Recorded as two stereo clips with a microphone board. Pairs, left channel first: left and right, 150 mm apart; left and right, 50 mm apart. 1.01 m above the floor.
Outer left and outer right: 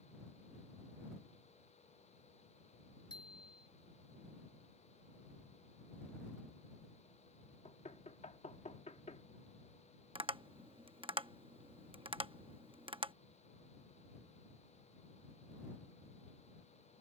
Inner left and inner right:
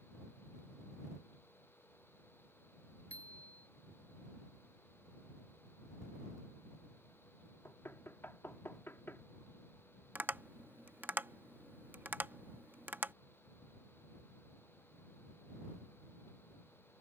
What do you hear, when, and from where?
3.1 s a bicycle bell: 30° left (ahead or behind)
7.7 s knocking: 50° left (ahead or behind)
10.2 s tapping: 35° right (ahead or behind)